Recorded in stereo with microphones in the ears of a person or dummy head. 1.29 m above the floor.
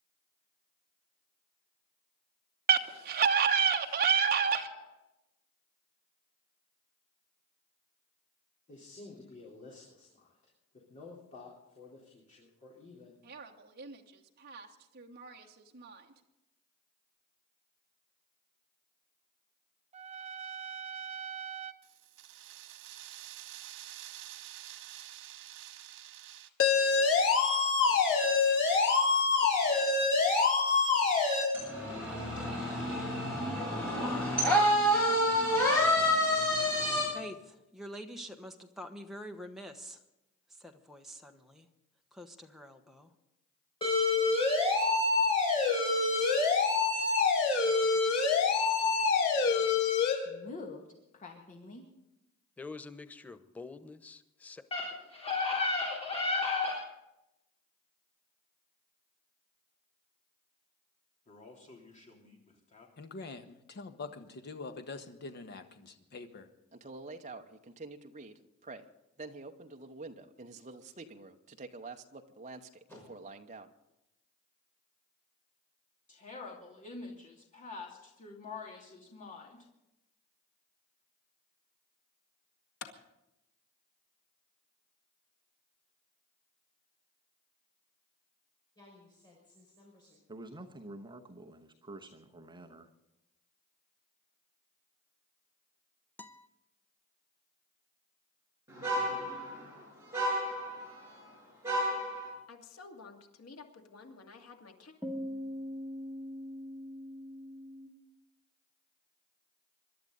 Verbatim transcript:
They seem to be a listless lot, with no thought for the future or even terrible images passed through Marius's mind. Your ladyship must have thought me very remiss, said a voice suddenly, close to her elbow. Moved, cried Bingley. There was a mixture of boldness, se- There also you shall meet with thou- And Graham, tell Buckham to do up a dozen dinner napkins and paper. Until a late hour he continued to read, pray. Then he opened a little window in his little sleeping room to take a last look at the landscape before lying down. Terrible images passed through Marius's mind. Yeah, you said since numbers are... There was nothing remarkable in his person or manner. I've so longed to meet up with one when I had my cat.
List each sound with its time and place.
2.7 s a scream: 50° right (ahead or behind), 1.2 m
8.7 s a man speaking: 40° left (ahead or behind), 4 m
13.2 s a woman speaking: 50° right (ahead or behind), 1.1 m
19.9 s a trumpet: 40° right (ahead or behind), 0.7 m
21.8 s keys jangling: 65° right (ahead or behind), 1.2 m
26.6 s a siren: 75° left (ahead or behind), 3 m; by 31.4 s 40° left (ahead or behind), 5.5 m
31.5 s a siren: 15° right (ahead or behind), 8.5 m; by 37.0 s 20° left (ahead or behind), 10 m
37.1 s a woman speaking: 5° right (ahead or behind), 1.1 m
43.8 s a siren: 25° left (ahead or behind), 5.5 m; by 50.1 s 60° left (ahead or behind), 4 m
50.2 s a woman speaking: 40° left (ahead or behind), 2 m
52.6 s a man speaking: 15° left (ahead or behind), 0.9 m
54.7 s a scream: 30° left (ahead or behind), 3.5 m
61.2 s a man speaking: 35° left (ahead or behind), 3.5 m
63.0 s a man speaking: 55° left (ahead or behind), 1.5 m
66.7 s a man speaking: 35° right (ahead or behind), 0.8 m
72.9 s a whoosh: 10° left (ahead or behind), 6 m
76.1 s a woman speaking: 40° left (ahead or behind), 3 m
82.8 s a clap: 75° left (ahead or behind), 1.8 m
88.8 s a woman speaking: 20° left (ahead or behind), 5 m
90.3 s a man speaking: 30° right (ahead or behind), 0.9 m
96.2 s a guitar: 10° left (ahead or behind), 0.7 m
98.7 s a car horn: 20° right (ahead or behind), 7.5 m
102.5 s a woman speaking: 90° left, 2.5 m
105.0 s a guitar: 5° right (ahead or behind), 2 m